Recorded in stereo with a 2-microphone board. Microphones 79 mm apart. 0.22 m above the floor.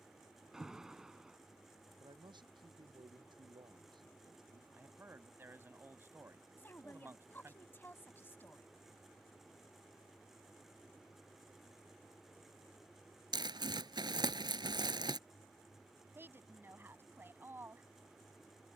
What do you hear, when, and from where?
0.5 s an alarm: 5° right (ahead or behind)
2.0 s a man speaking: 75° right (ahead or behind)
4.7 s a man speaking: 30° right (ahead or behind)
6.6 s a woman speaking: 30° left (ahead or behind)
13.3 s crumpling: 70° right (ahead or behind)
16.1 s a woman speaking: 30° right (ahead or behind)